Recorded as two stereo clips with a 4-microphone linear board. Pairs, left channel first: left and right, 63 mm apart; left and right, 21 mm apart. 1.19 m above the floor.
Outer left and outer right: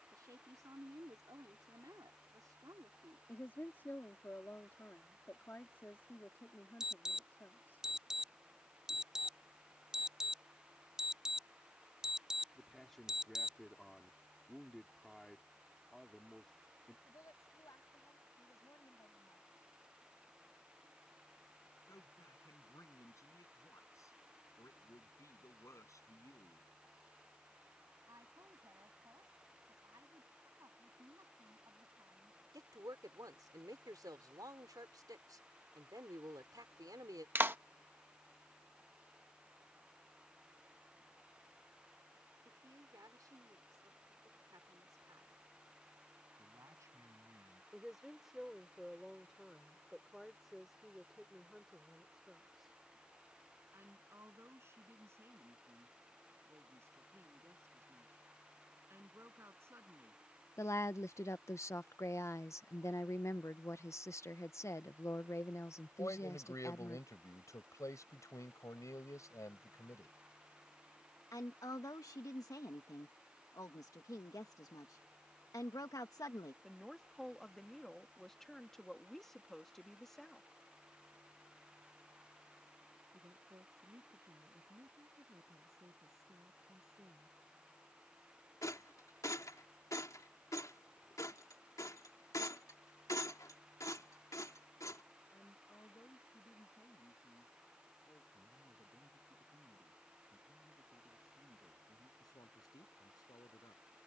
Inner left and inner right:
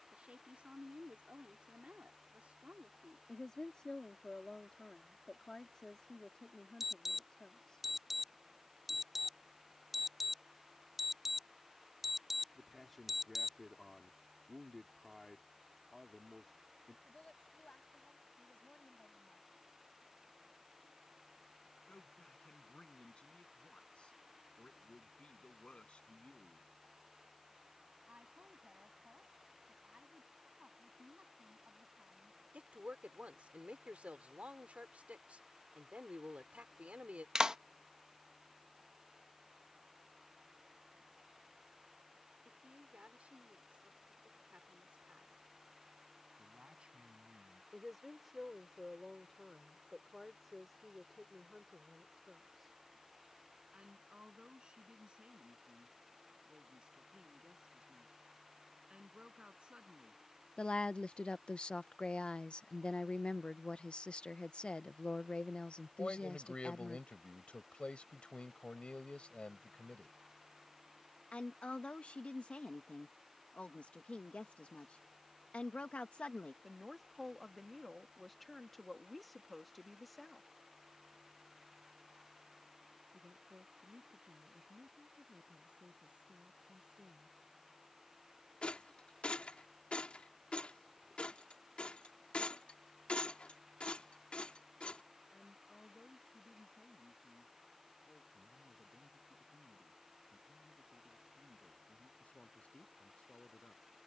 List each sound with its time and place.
0.1 s a woman speaking: 80° right
3.3 s a woman speaking: 35° left (ahead or behind)
6.8 s an alarm: 10° right (ahead or behind)
12.6 s a man speaking: 5° left (ahead or behind)
17.1 s a woman speaking: 60° left (ahead or behind)
21.9 s a man speaking: 55° left (ahead or behind)
28.1 s a woman speaking: 60° right (ahead or behind)
32.5 s a woman speaking: 85° right
37.4 s a clap: 35° right (ahead or behind)
42.5 s a woman speaking: 75° right (ahead or behind)
46.4 s a man speaking: 55° right (ahead or behind)
47.7 s a woman speaking: 5° right (ahead or behind)
53.7 s a woman speaking: 40° right (ahead or behind)
60.6 s a woman speaking: 50° left (ahead or behind)
66.0 s a man speaking: 55° left (ahead or behind)
71.3 s a woman speaking: 70° left (ahead or behind)
76.6 s a woman speaking: 5° left (ahead or behind)
83.1 s a woman speaking: 65° right (ahead or behind)
88.6 s a rattle: 60° left (ahead or behind)
95.3 s a woman speaking: 40° left (ahead or behind)
98.3 s a man speaking: 50° right (ahead or behind)
102.2 s a man speaking: 85° left